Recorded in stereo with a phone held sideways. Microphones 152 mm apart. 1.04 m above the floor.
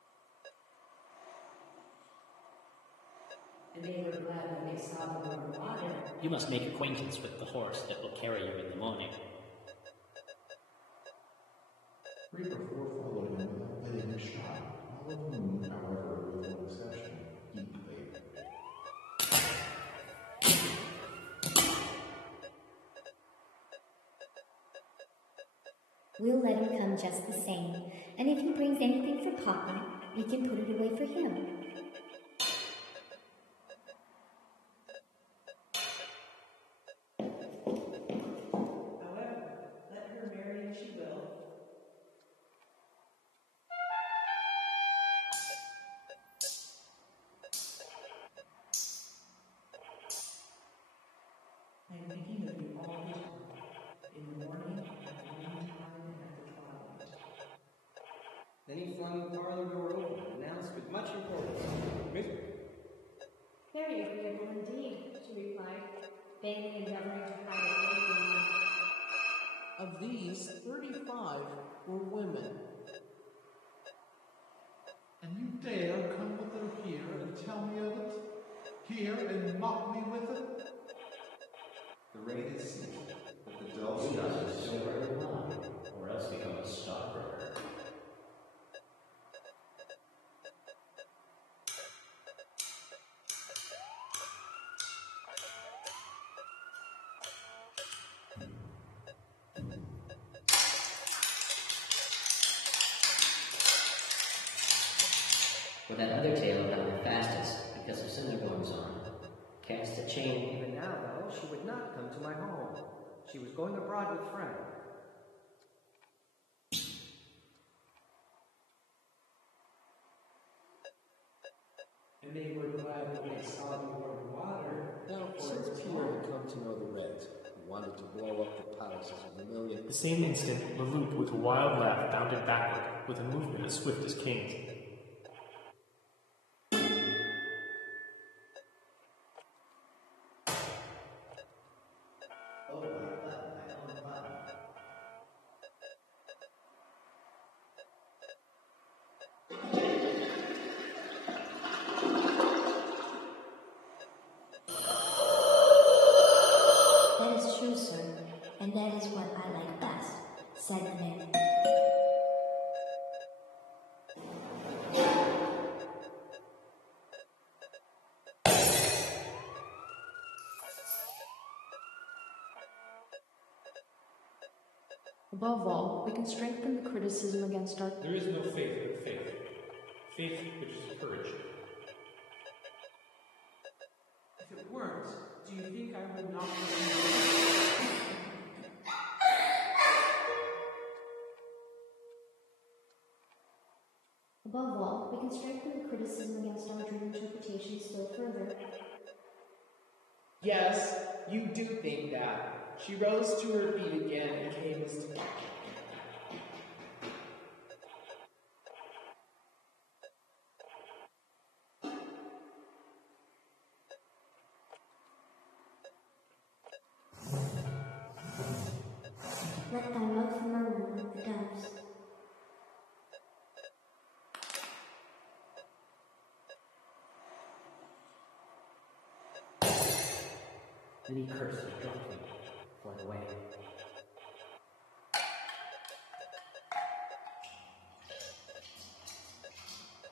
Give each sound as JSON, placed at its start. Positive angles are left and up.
{"t": 3.7, "sound": "a woman speaking", "side_deg": -70, "distance_m": 1.8}
{"t": 6.2, "sound": "a man speaking", "side_deg": 40, "distance_m": 0.5}
{"t": 12.3, "sound": "a man speaking", "side_deg": 40, "distance_m": 1.4}
{"t": 19.2, "sound": "tearing paper", "side_deg": 35, "distance_m": 0.6}
{"t": 26.2, "sound": "a woman speaking", "side_deg": -55, "distance_m": 0.5}
{"t": 32.4, "sound": "hammering", "side_deg": -40, "distance_m": 1.2}
{"t": 37.2, "sound": "running footsteps", "side_deg": -5, "distance_m": 1.1}
{"t": 39.0, "sound": "a woman speaking", "side_deg": -65, "distance_m": 1.7}
{"t": 43.7, "sound": "a trumpet", "side_deg": 40, "distance_m": 0.7}
{"t": 45.3, "sound": "a dropped coin", "side_deg": -80, "distance_m": 1.6}
{"t": 51.9, "sound": "a woman speaking", "side_deg": -50, "distance_m": 1.5}
{"t": 58.7, "sound": "a man speaking", "side_deg": 65, "distance_m": 0.8}
{"t": 61.3, "sound": "a cupboard door", "side_deg": -50, "distance_m": 1.6}
{"t": 63.7, "sound": "a woman speaking", "side_deg": 30, "distance_m": 0.7}
{"t": 67.5, "sound": "typing on a keyboard", "side_deg": 5, "distance_m": 2.0}
{"t": 69.8, "sound": "a woman speaking", "side_deg": 35, "distance_m": 0.6}
{"t": 75.2, "sound": "a man speaking", "side_deg": -5, "distance_m": 0.8}
{"t": 82.1, "sound": "a man speaking", "side_deg": -5, "distance_m": 1.3}
{"t": 83.9, "sound": "a man speaking", "side_deg": -20, "distance_m": 1.1}
{"t": 87.6, "sound": "tapping", "side_deg": 30, "distance_m": 1.2}
{"t": 91.7, "sound": "scissors", "side_deg": -50, "distance_m": 1.0}
{"t": 98.3, "sound": "a thud", "side_deg": -50, "distance_m": 1.7}
{"t": 100.5, "sound": "crushing", "side_deg": 50, "distance_m": 1.0}
{"t": 105.9, "sound": "a man speaking", "side_deg": 75, "distance_m": 1.1}
{"t": 110.5, "sound": "a man speaking", "side_deg": 10, "distance_m": 0.6}
{"t": 116.7, "sound": "a clunk", "side_deg": -45, "distance_m": 0.6}
{"t": 122.2, "sound": "a woman speaking", "side_deg": -50, "distance_m": 1.5}
{"t": 125.1, "sound": "a man speaking", "side_deg": 35, "distance_m": 0.6}
{"t": 129.9, "sound": "a man speaking", "side_deg": 30, "distance_m": 0.6}
{"t": 136.7, "sound": "a guitar", "side_deg": 50, "distance_m": 1.7}
{"t": 140.5, "sound": "a clap", "side_deg": -10, "distance_m": 1.1}
{"t": 142.7, "sound": "a man speaking", "side_deg": -35, "distance_m": 2.0}
{"t": 149.5, "sound": "a toilet flushing", "side_deg": -25, "distance_m": 0.7}
{"t": 154.7, "sound": "a hiss", "side_deg": 45, "distance_m": 0.6}
{"t": 157.2, "sound": "a woman speaking", "side_deg": 25, "distance_m": 0.9}
{"t": 161.3, "sound": "a doorbell", "side_deg": -20, "distance_m": 0.6}
{"t": 164.2, "sound": "a sliding door", "side_deg": -45, "distance_m": 0.9}
{"t": 168.4, "sound": "breaking glass", "side_deg": 0, "distance_m": 1.6}
{"t": 170.4, "sound": "a dropped coin", "side_deg": 25, "distance_m": 1.4}
{"t": 175.3, "sound": "a woman speaking", "side_deg": -5, "distance_m": 0.7}
{"t": 178.0, "sound": "a man speaking", "side_deg": -55, "distance_m": 0.9}
{"t": 184.4, "sound": "a woman speaking", "side_deg": 10, "distance_m": 1.4}
{"t": 186.4, "sound": "a hair dryer", "side_deg": 70, "distance_m": 1.7}
{"t": 187.8, "sound": "a giggle", "side_deg": -70, "distance_m": 1.9}
{"t": 190.3, "sound": "a piano", "side_deg": 25, "distance_m": 0.7}
{"t": 194.4, "sound": "a woman speaking", "side_deg": 45, "distance_m": 0.6}
{"t": 200.4, "sound": "a woman speaking", "side_deg": -55, "distance_m": 0.7}
{"t": 205.2, "sound": "running footsteps", "side_deg": -55, "distance_m": 1.7}
{"t": 211.8, "sound": "a snare drum", "side_deg": -40, "distance_m": 1.4}
{"t": 217.1, "sound": "a whoosh", "side_deg": -20, "distance_m": 0.6}
{"t": 219.7, "sound": "a woman speaking", "side_deg": 5, "distance_m": 0.9}
{"t": 224.3, "sound": "a pop", "side_deg": -5, "distance_m": 0.8}
{"t": 229.6, "sound": "breaking glass", "side_deg": -25, "distance_m": 0.9}
{"t": 231.1, "sound": "a man speaking", "side_deg": -5, "distance_m": 0.8}
{"t": 235.1, "sound": "a chime", "side_deg": 20, "distance_m": 0.6}
{"t": 237.4, "sound": "a splash", "side_deg": -70, "distance_m": 1.3}